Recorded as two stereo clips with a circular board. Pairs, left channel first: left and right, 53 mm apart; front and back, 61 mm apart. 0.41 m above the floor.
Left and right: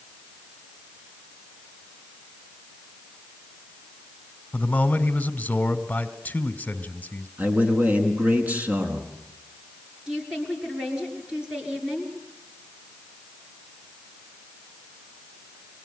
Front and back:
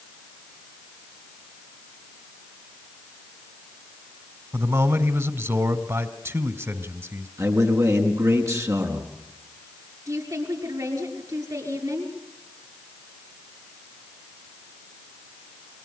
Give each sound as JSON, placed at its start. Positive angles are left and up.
{"t": 4.5, "sound": "a man speaking", "azimuth_deg": 145, "distance_m": 1.8}
{"t": 7.4, "sound": "a man speaking", "azimuth_deg": -150, "distance_m": 5.0}
{"t": 10.1, "sound": "a woman speaking", "azimuth_deg": -170, "distance_m": 7.0}